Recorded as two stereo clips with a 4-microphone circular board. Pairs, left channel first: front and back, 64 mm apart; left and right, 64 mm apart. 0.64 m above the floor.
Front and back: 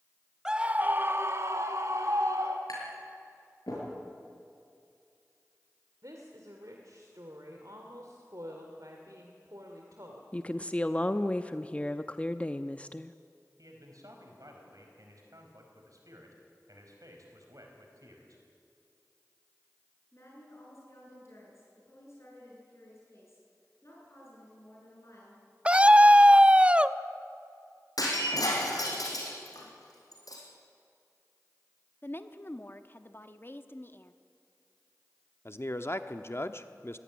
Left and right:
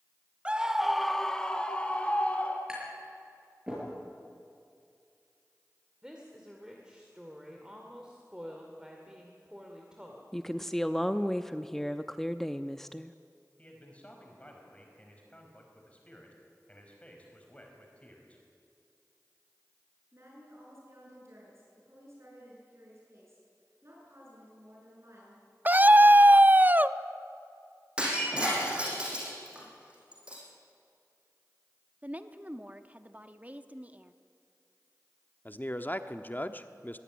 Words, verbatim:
You can see a long way from here of a clear day, mister. He had been sobbing violently in his conflict with the spirit, and his face was wet with tears. Maddened almost beyond endurance, the pony started at a furious pace, not pausing for more than a mile. The men from the morgue had the body raised in the air. As near as I can judge, Mister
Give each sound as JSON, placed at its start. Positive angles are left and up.
{"t": 0.5, "sound": "a scream", "azimuth_deg": -120, "distance_m": 0.8}
{"t": 2.7, "sound": "tapping", "azimuth_deg": -10, "distance_m": 8.0}
{"t": 6.0, "sound": "a woman speaking", "azimuth_deg": -165, "distance_m": 2.0}
{"t": 10.3, "sound": "a woman speaking", "azimuth_deg": 15, "distance_m": 0.5}
{"t": 13.6, "sound": "a man speaking", "azimuth_deg": 160, "distance_m": 4.5}
{"t": 20.1, "sound": "a woman speaking", "azimuth_deg": -45, "distance_m": 9.5}
{"t": 25.6, "sound": "a scream", "azimuth_deg": -125, "distance_m": 0.6}
{"t": 28.0, "sound": "breaking glass", "azimuth_deg": -15, "distance_m": 5.5}
{"t": 32.0, "sound": "a woman speaking", "azimuth_deg": -35, "distance_m": 0.9}
{"t": 35.5, "sound": "a man speaking", "azimuth_deg": 35, "distance_m": 0.9}